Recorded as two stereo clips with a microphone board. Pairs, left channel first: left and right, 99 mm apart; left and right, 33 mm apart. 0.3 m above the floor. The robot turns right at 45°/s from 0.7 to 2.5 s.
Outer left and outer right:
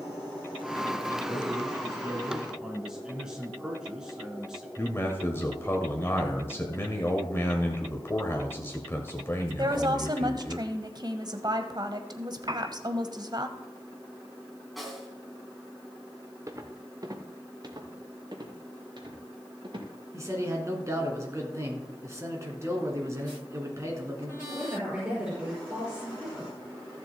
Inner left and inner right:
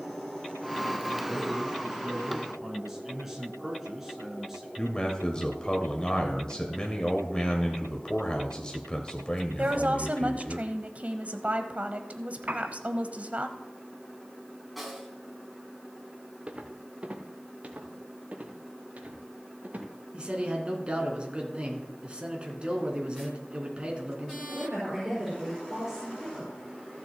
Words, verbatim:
On this innocent purchase, and new methods of puddling iron sent many old men into the poorhouses of Pennsylvania. There was also much training that came as a byproduct and was perhaps almost as valuable. He said he had no doubt it was a good thing. If Senator Dilworthy was in it, it would pay to look into it. What about identity with false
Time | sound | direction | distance
1.3 | a man speaking | 65° right | 3.5 m
4.8 | a man speaking | 25° left (ahead or behind) | 1.3 m
9.6 | a woman speaking | 45° right (ahead or behind) | 1.2 m
12.5 | a piano | 45° right (ahead or behind) | 0.9 m
14.8 | a snare drum | centre (ahead or behind) | 2.5 m
16.5 | footsteps | 35° right (ahead or behind) | 1.5 m
20.1 | a man speaking | 30° right (ahead or behind) | 3 m
24.4 | a woman speaking | 10° right (ahead or behind) | 5.5 m